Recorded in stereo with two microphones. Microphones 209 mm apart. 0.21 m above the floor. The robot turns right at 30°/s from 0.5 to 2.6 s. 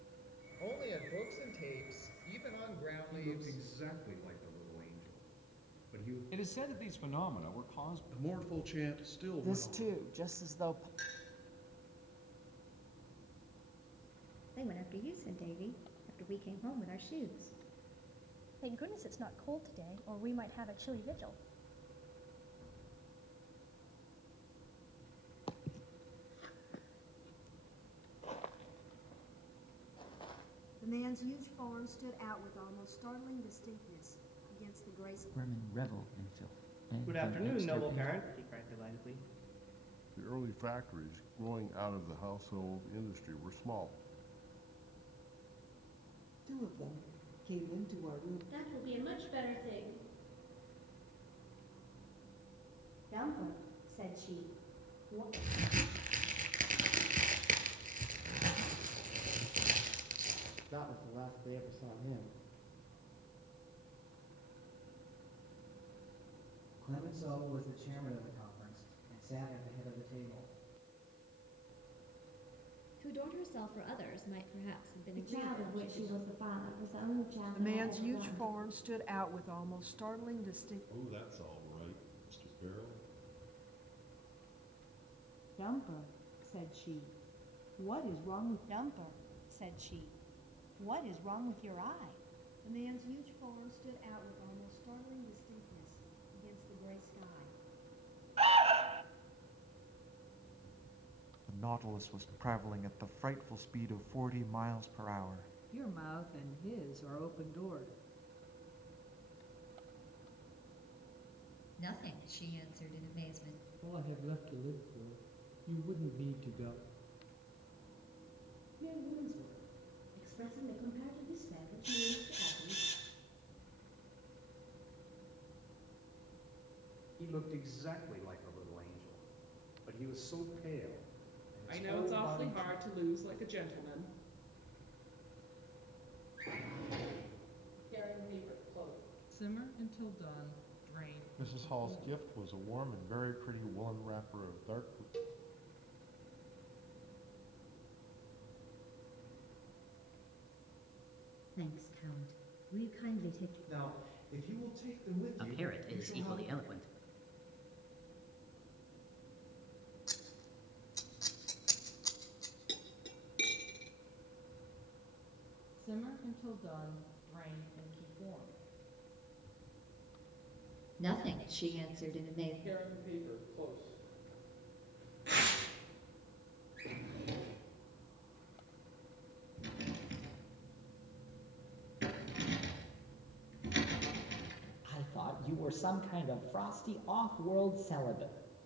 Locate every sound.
0.6 s a woman speaking: 15° left, 3.5 m; by 3.6 s 75° left, 3.5 m
3.1 s a man speaking: 70° right (ahead or behind), 5.5 m
6.3 s a man speaking: 35° left (ahead or behind), 1.5 m
8.1 s a man speaking: centre (ahead or behind), 4 m
9.4 s a woman speaking: 15° right (ahead or behind), 1.0 m
11.0 s a clink: 65° right (ahead or behind), 7.5 m
14.6 s a woman speaking: 10° left (ahead or behind), 3 m
18.6 s a woman speaking: 15° right (ahead or behind), 1.0 m
25.5 s footsteps: 30° left (ahead or behind), 1.0 m; by 30.5 s 25° left (ahead or behind), 3.5 m
30.8 s a woman speaking: 15° left (ahead or behind), 2.5 m
35.4 s a man speaking: 20° left (ahead or behind), 1.2 m
37.1 s a man speaking: centre (ahead or behind), 5 m
40.2 s a man speaking: 15° right (ahead or behind), 1.0 m
46.5 s a woman speaking: 20° right (ahead or behind), 5 m
48.5 s a woman speaking: 80° right, 8.5 m
53.1 s a woman speaking: 40° right (ahead or behind), 8.5 m
55.3 s a crack: 40° right (ahead or behind), 2.5 m
60.7 s a woman speaking: 25° right (ahead or behind), 4.5 m
66.8 s a man speaking: 30° right (ahead or behind), 8 m
73.0 s a woman speaking: 45° left (ahead or behind), 4 m
75.2 s a woman speaking: 35° right (ahead or behind), 3 m
77.5 s a woman speaking: 5° right (ahead or behind), 1.2 m
80.9 s a man speaking: 35° right (ahead or behind), 4.5 m
85.6 s a woman speaking: 30° left (ahead or behind), 1.6 m
88.7 s a woman speaking: 35° right (ahead or behind), 1.3 m
92.6 s a woman speaking: 40° right (ahead or behind), 1.8 m
98.4 s an alarm: 30° right (ahead or behind), 0.8 m
101.5 s a man speaking: 10° right (ahead or behind), 1.1 m
105.7 s a man speaking: 5° left (ahead or behind), 2.5 m
111.8 s a woman speaking: 55° left (ahead or behind), 3 m
113.8 s a man speaking: 30° right (ahead or behind), 2.5 m
118.8 s a woman speaking: 60° right (ahead or behind), 5 m
121.8 s a drill: 35° left (ahead or behind), 5 m
127.2 s a man speaking: centre (ahead or behind), 8 m
131.7 s a woman speaking: 70° right (ahead or behind), 4 m
136.4 s a drawer: 20° right (ahead or behind), 9 m
137.9 s tearing paper: 65° right (ahead or behind), 7.5 m
139.3 s a woman speaking: 55° left (ahead or behind), 2.5 m
141.4 s a man speaking: 30° right (ahead or behind), 1.5 m
145.1 s a cowbell: 5° left (ahead or behind), 4 m
151.6 s a woman speaking: 60° left (ahead or behind), 2.5 m
153.7 s a man speaking: 80° right, 9 m
155.4 s a man speaking: 5° right (ahead or behind), 2.5 m
160.1 s scissors: 20° left (ahead or behind), 1.9 m
162.7 s cutlery clinking: 70° left (ahead or behind), 1.8 m
165.8 s a woman speaking: 10° right (ahead or behind), 6 m
171.0 s a woman speaking: 5° right (ahead or behind), 9.5 m
172.7 s tearing paper: 65° right (ahead or behind), 6 m
176.8 s a drawer: 60° right (ahead or behind), 3.5 m
179.6 s a rattle: 70° right (ahead or behind), 4.5 m
184.6 s a man speaking: 35° left (ahead or behind), 5.5 m